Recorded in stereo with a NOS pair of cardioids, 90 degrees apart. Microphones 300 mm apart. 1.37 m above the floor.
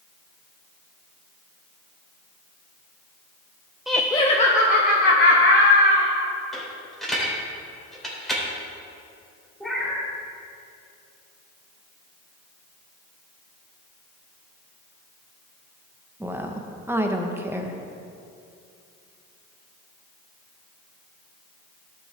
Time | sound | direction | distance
3.9 | laughter | straight ahead | 0.6 m
6.5 | a dropped coin | straight ahead | 3 m
9.6 | a cat meowing | straight ahead | 2 m
16.2 | a woman speaking | 5° right | 1.1 m